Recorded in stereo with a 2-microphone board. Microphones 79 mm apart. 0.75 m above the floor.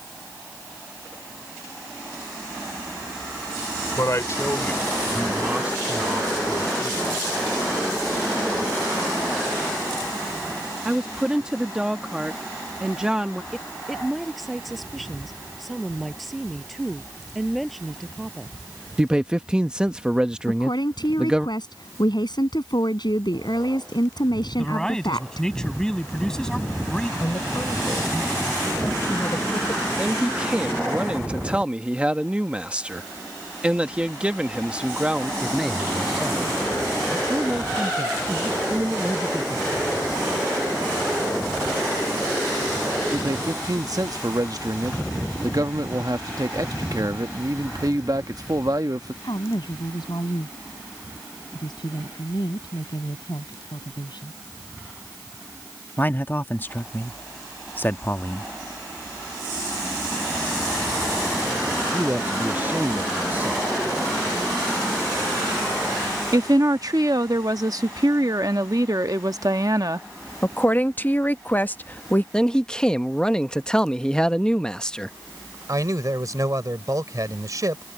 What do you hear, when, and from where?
4.0 s a woman speaking: 50° left (ahead or behind); by 7.2 s 60° right (ahead or behind)
10.8 s a woman speaking: 10° right (ahead or behind)
13.5 s a woman speaking: centre (ahead or behind)
19.0 s a man speaking: 10° right (ahead or behind)
20.5 s a woman speaking: 75° left (ahead or behind)
24.6 s a man speaking: 5° left (ahead or behind)
27.2 s a woman speaking: 50° left (ahead or behind)
30.0 s a man speaking: 15° right (ahead or behind)
35.4 s a man speaking: centre (ahead or behind)
37.3 s a man speaking: 30° right (ahead or behind)
43.1 s a man speaking: 55° right (ahead or behind)
49.2 s a woman speaking: 80° left
56.0 s a man speaking: 25° left (ahead or behind)
61.9 s a man speaking: 25° right (ahead or behind)
66.3 s a woman speaking: 55° right (ahead or behind)
70.4 s a woman speaking: 25° left (ahead or behind)
72.3 s a man speaking: 10° left (ahead or behind)
75.7 s a man speaking: 50° right (ahead or behind)